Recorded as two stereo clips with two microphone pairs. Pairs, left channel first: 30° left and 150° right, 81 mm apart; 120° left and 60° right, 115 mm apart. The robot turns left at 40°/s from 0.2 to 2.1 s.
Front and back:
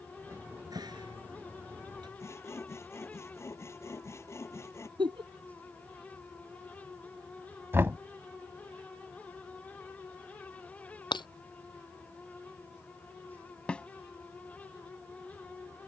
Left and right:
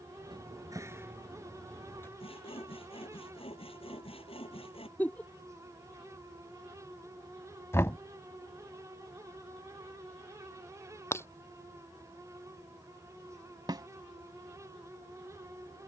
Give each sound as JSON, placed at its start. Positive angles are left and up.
{"t": 0.3, "sound": "a cupboard door", "azimuth_deg": -100}
{"t": 2.2, "sound": "sawing", "azimuth_deg": 90}
{"t": 5.0, "sound": "a giggle", "azimuth_deg": -165}
{"t": 7.7, "sound": "knocking", "azimuth_deg": 175}
{"t": 11.1, "sound": "breaking glass", "azimuth_deg": 55}
{"t": 13.7, "sound": "a snare drum", "azimuth_deg": -40}